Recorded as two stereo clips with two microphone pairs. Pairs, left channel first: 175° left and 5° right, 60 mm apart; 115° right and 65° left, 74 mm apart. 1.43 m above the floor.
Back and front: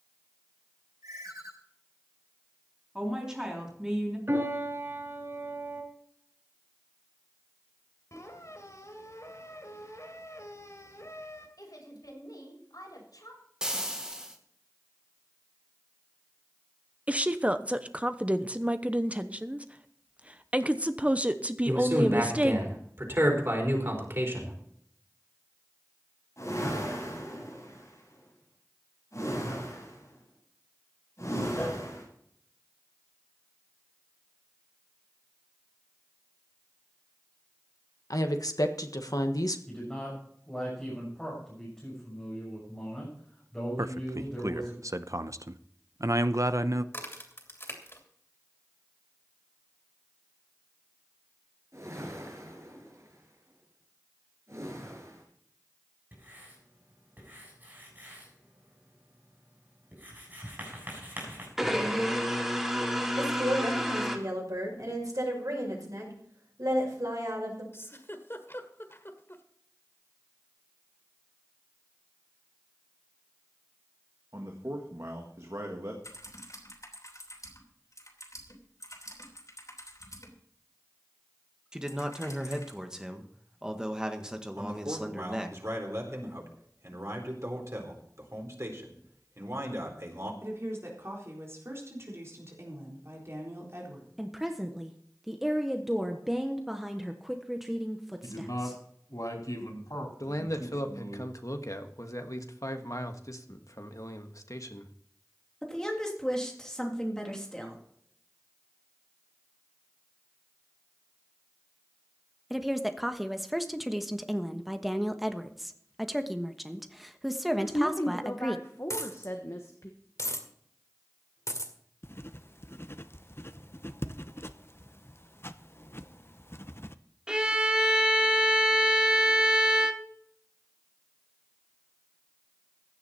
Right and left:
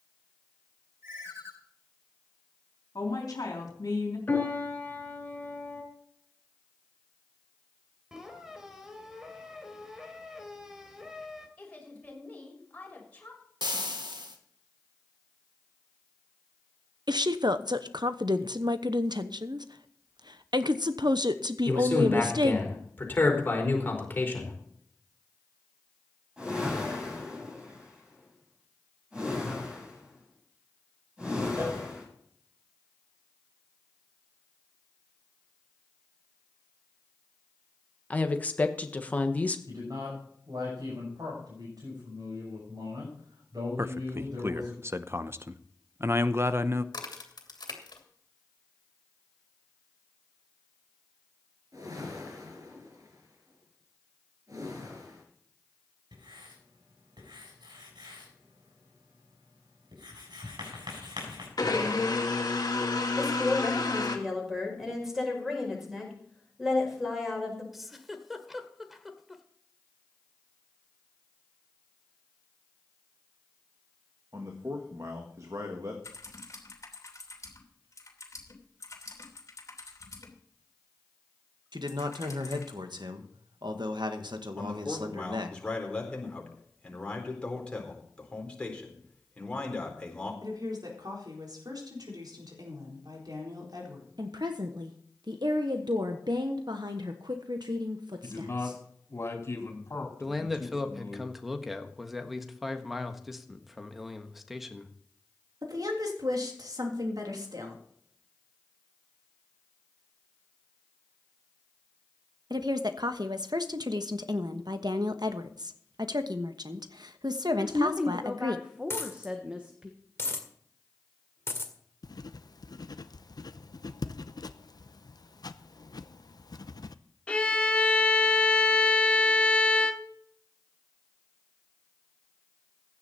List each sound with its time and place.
1.0 s a ringtone: 5° left, 7 m
3.0 s a woman speaking: 85° right, 3 m
4.3 s a piano: 50° right, 5.5 m
8.1 s a squeak: 145° left, 3 m
11.6 s a woman speaking: 170° left, 6.5 m
13.6 s frying: 75° left, 1.9 m
17.1 s a woman speaking: 60° left, 1.0 m
21.6 s a man speaking: 50° right, 4.5 m
26.4 s a whoosh: 140° left, 8 m
31.6 s a cowbell: 115° left, 6.5 m
38.1 s a woman speaking: 170° left, 1.4 m
39.7 s a man speaking: 95° left, 6.5 m
43.8 s a man speaking: 15° left, 0.8 m
46.9 s a crack: 140° right, 2.5 m
51.7 s a whoosh: 25° left, 4 m
56.1 s writing: 55° left, 7 m
61.6 s a blender: 90° right, 2.5 m
63.2 s a woman speaking: 20° right, 5.5 m
67.7 s a giggle: 150° left, 1.5 m
74.3 s a man speaking: 25° left, 1.9 m
76.0 s typing on a keyboard: 165° right, 3 m
81.7 s a man speaking: 75° left, 1.6 m
84.6 s a man speaking: 40° right, 4 m
90.4 s a woman speaking: 35° left, 4 m
94.2 s a woman speaking: 80° left, 1.2 m
98.2 s a man speaking: 170° right, 4.5 m
100.2 s a man speaking: 150° left, 1.5 m
105.6 s a woman speaking: 95° left, 3 m
112.5 s a woman speaking: 80° left, 1.2 m
117.6 s a woman speaking: 135° left, 1.4 m
118.9 s a dropped coin: 170° right, 2.0 m
122.0 s writing: 140° right, 0.7 m
127.3 s a violin: 60° right, 1.1 m